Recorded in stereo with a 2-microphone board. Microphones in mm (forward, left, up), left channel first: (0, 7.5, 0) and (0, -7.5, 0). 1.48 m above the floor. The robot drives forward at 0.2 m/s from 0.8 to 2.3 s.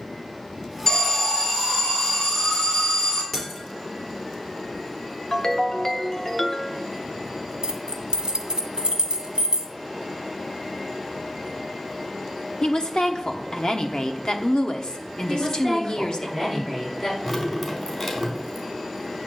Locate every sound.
0.9 s an alarm: 45° left (ahead or behind), 4.5 m; by 3.2 s 40° left (ahead or behind), 4.5 m
3.3 s breaking glass: 15° left (ahead or behind), 3 m
5.3 s a ringtone: 35° left (ahead or behind), 0.8 m
7.6 s keys jangling: 55° right (ahead or behind), 1.2 m
12.6 s a woman speaking: 60° left (ahead or behind), 1.2 m
15.3 s a woman speaking: 25° left (ahead or behind), 6 m
17.2 s dripping: 15° left (ahead or behind), 3.5 m